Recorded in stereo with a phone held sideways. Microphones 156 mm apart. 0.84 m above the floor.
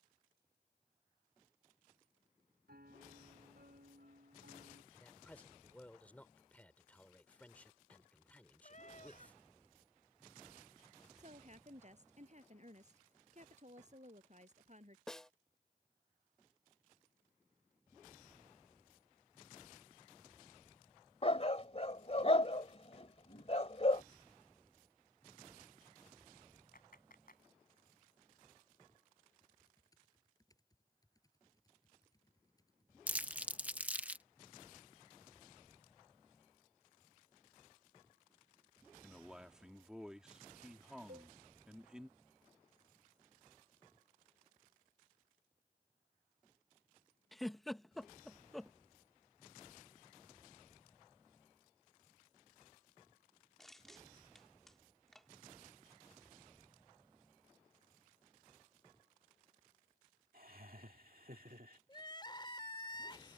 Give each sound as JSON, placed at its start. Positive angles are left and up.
{"t": 2.7, "sound": "a piano", "side_deg": -85}
{"t": 4.9, "sound": "a man speaking", "side_deg": 10}
{"t": 8.6, "sound": "a cat meowing", "side_deg": 50}
{"t": 11.2, "sound": "a woman speaking", "side_deg": -50}
{"t": 15.1, "sound": "a snare drum", "side_deg": 5}
{"t": 21.2, "sound": "a dog barking", "side_deg": 40}
{"t": 26.7, "sound": "a clap", "side_deg": 70}
{"t": 29.4, "sound": "typing on a keyboard", "side_deg": 25}
{"t": 33.1, "sound": "crumpling", "side_deg": -10}
{"t": 39.0, "sound": "a man speaking", "side_deg": -5}
{"t": 41.1, "sound": "a cowbell", "side_deg": -80}
{"t": 47.3, "sound": "a giggle", "side_deg": 0}
{"t": 53.6, "sound": "crushing", "side_deg": 0}
{"t": 60.3, "sound": "laughter", "side_deg": -70}
{"t": 61.9, "sound": "crying", "side_deg": 30}